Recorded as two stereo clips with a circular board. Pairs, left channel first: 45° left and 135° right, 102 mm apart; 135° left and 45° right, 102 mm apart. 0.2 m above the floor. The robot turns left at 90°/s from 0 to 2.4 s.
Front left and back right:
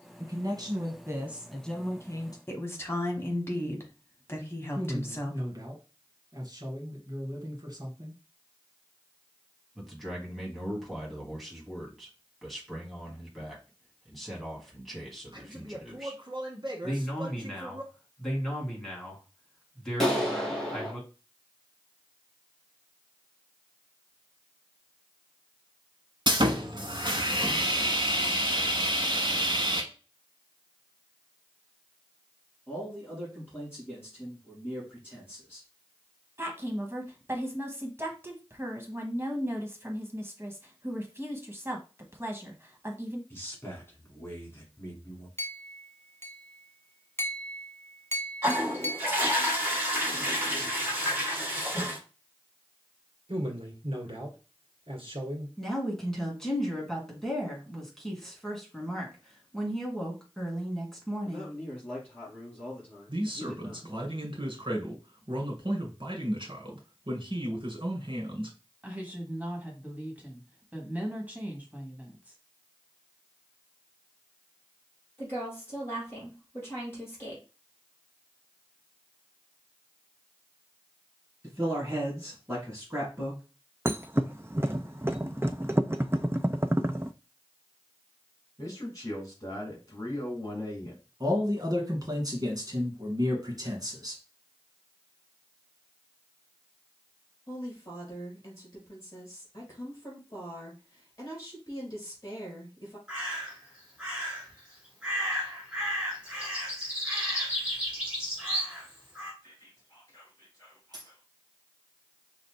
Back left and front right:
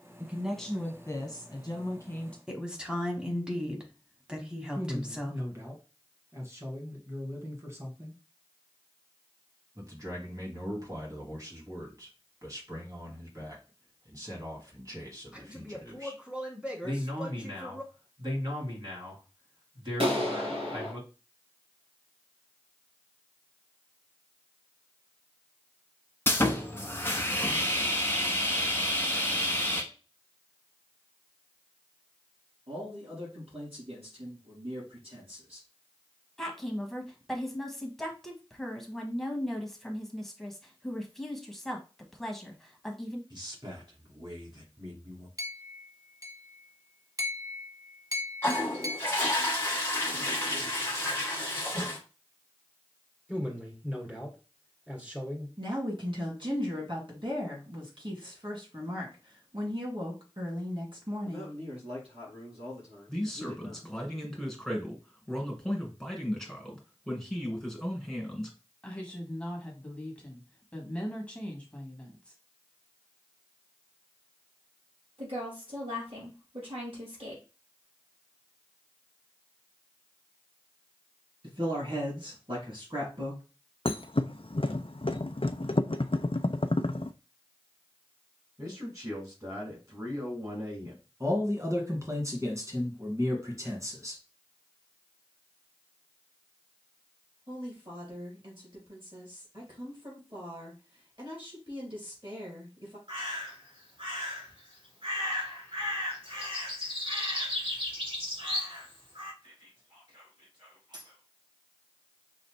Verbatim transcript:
In connection with this, a gentleman came to... It was time, indeed, that he helped mm-hmm. himself. No doubt, as showing that you're living for something. But the dragon made no reply to the horse's words, but sprang on his back and set off in chase of the fugitives. Poor crawling beggar. They know me now. They know me now. Therefore, I look... All the other complaints against him were mere pretenses. Pat came over, but his most seductive purrs won no notice from his mistress, who refused herself the pleasure of even... He spat in a way that made me want... Humanly, no doubt, as showing... Now we can tell Ginger about the bear, was Keith's first remark, when he awoke early next morning. Mountaineers liked hot rooms all the time. These serpents, gliding into his cradle, were on the point of biting the child, when he, with his own hands... I should not have believed him, but men are changed by events. The girls, still laughing, were trying to escape. To fill our heads like a scrapbook. Mister Chills died at three oh one a m All the other complaints against him were mere pretenses. Holy Father, answered the princess, I come from far, and I should be in despair if I...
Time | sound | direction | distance
0.2 | a woman speaking | 105° right | 1.4 m
2.5 | a woman speaking | 25° left | 1.1 m
4.8 | a man speaking | 100° right | 1.5 m
9.8 | a man speaking | 45° right | 1.9 m
15.3 | a man speaking | 120° right | 1.6 m
16.8 | a man speaking | 35° right | 2.5 m
20.0 | a clap | 40° right | 2 m
26.3 | sawing | 160° right | 0.9 m
32.7 | a man speaking | 25° right | 3.5 m
36.4 | a woman speaking | 145° right | 1.0 m
43.3 | a man speaking | 15° right | 2 m
45.4 | a clink | 10° right | 0.8 m
48.4 | a toilet flushing | 175° left | 1.5 m
53.3 | a man speaking | 120° right | 2 m
55.6 | a woman speaking | 40° right | 2 m
61.2 | a man speaking | 30° right | 3.5 m
63.1 | a man speaking | 140° right | 1.8 m
68.8 | a woman speaking | 175° right | 1.1 m
75.2 | a woman speaking | 20° right | 3.5 m
81.4 | a man speaking | 65° right | 2 m
83.8 | a thud | 160° left | 0.5 m
88.6 | a man speaking | straight ahead | 2.5 m
91.2 | a man speaking | 95° right | 1.6 m
97.5 | a woman speaking | 10° right | 3.5 m
103.1 | a bird | 55° right | 2.5 m
109.4 | whispering | 5° right | 3 m
110.9 | a dropped coin | 90° right | 2 m